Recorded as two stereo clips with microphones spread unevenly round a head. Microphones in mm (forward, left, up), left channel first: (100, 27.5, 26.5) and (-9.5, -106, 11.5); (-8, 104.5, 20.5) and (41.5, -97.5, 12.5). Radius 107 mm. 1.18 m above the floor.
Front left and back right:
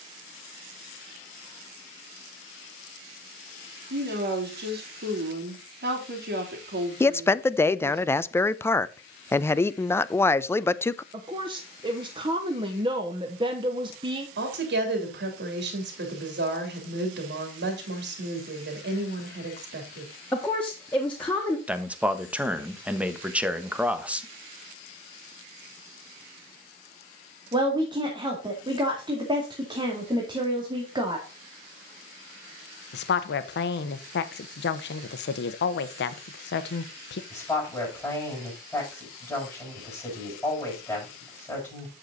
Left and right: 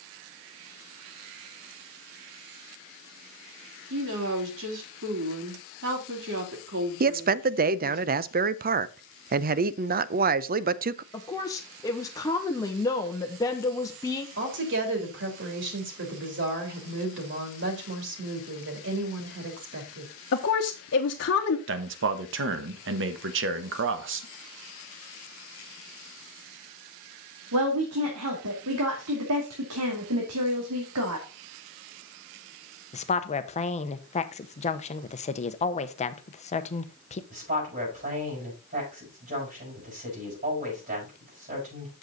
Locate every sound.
3.9 s a woman speaking: 105° right, 3 m
7.0 s a man speaking: 30° right, 0.6 m
11.1 s a woman speaking: 175° left, 0.9 m
14.4 s a woman speaking: 115° right, 3 m
20.3 s a woman speaking: 135° left, 1.1 m
21.7 s a man speaking: 45° right, 1.2 m
27.5 s a woman speaking: 65° right, 2.5 m
32.9 s a woman speaking: 45° left, 0.9 m
37.3 s a woman speaking: 30° right, 6.5 m